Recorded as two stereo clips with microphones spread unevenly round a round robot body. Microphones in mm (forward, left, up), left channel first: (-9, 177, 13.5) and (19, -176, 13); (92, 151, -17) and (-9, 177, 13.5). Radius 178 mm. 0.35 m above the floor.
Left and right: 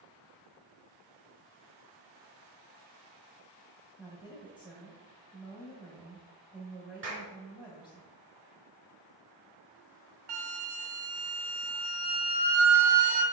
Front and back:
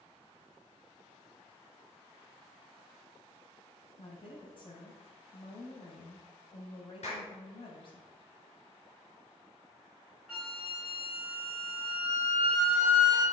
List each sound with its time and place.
4.0 s a woman speaking: straight ahead, 2 m
7.0 s a clap: 25° right, 4 m
10.3 s a flute: 95° right, 1.5 m